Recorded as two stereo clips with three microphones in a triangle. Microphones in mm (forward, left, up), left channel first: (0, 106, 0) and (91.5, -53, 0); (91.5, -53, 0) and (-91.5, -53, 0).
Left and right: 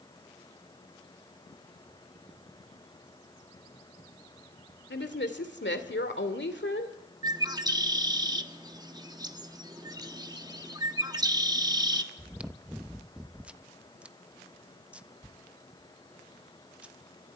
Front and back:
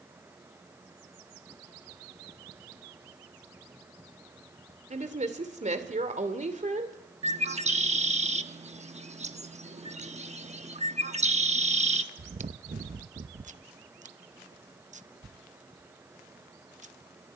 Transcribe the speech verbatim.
And is Missus Smith your only friend?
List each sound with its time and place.
4.9 s a woman speaking: 130° left, 2.5 m
7.2 s a bird: 125° right, 1.1 m
12.2 s chewing: 140° right, 0.6 m